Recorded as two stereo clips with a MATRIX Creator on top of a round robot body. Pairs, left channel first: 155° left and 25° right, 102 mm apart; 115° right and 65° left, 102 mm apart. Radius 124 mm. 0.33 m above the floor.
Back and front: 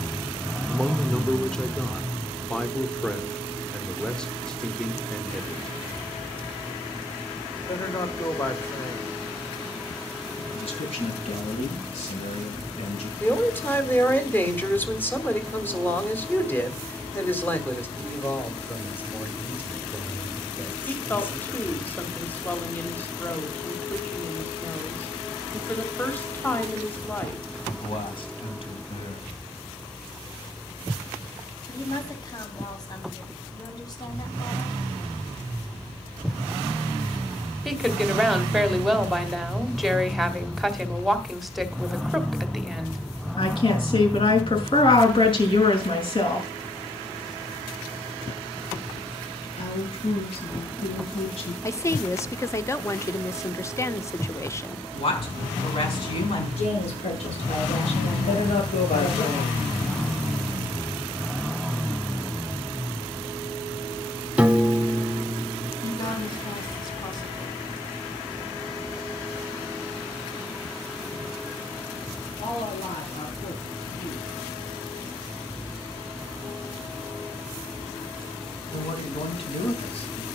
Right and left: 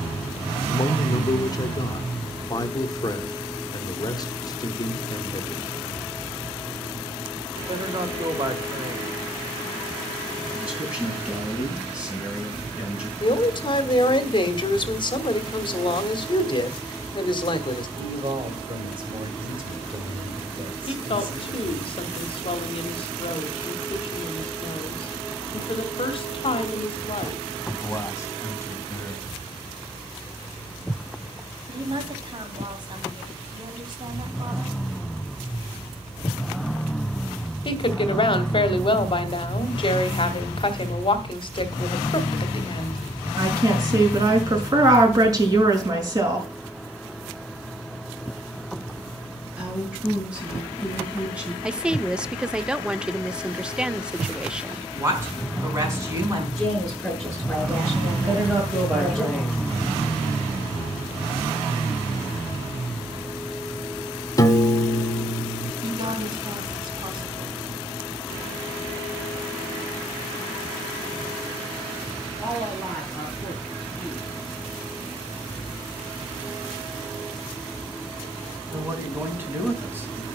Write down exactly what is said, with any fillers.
Among the number which I got, five were fresh, and the rest sinking and heavy. Better not go by train. Description of quality, severity, danger. The only time they are in danger is when somebody comes along as you did, and is likely to evolve from its more easy form. He felt, too, something swelling in his throat and twitching in his nose, and for the first time in his life, glass entered the earth. You must have come while summoning. You understand that, Father? He could get around fairly well by now, Jerry having cut him a walking stick with a crook at the end. I can't see, but I prefer our bread to yours myself. I say this because I don't want you to misunderstand the situation. What? Arrest you? My Jane was purchased by a Dashman. Better not go by Jane.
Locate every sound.
0.7 s a man speaking: 125° right, 1.2 m
7.7 s a man speaking: 100° left, 2 m
10.5 s a man speaking: 145° left, 5.5 m
13.2 s a man speaking: 135° right, 2 m
18.0 s a man speaking: 85° left, 2.5 m
20.9 s a woman speaking: 135° right, 1.8 m
27.6 s a man speaking: 175° right, 4 m
31.7 s a woman speaking: 105° left, 3 m
37.6 s a woman speaking: 110° right, 1.9 m
43.4 s a woman speaking: 120° left, 5 m
49.6 s a woman speaking: 145° left, 6 m
51.6 s a woman speaking: 140° left, 0.9 m
54.9 s a woman speaking: 130° left, 5.5 m
56.6 s a woman speaking: 160° left, 6.5 m
58.3 s a man speaking: 150° left, 9.5 m
64.4 s a piano: 95° right, 1.2 m
65.8 s a woman speaking: 110° left, 3.5 m
72.4 s a man speaking: 160° left, 9 m
78.7 s a man speaking: 135° left, 3 m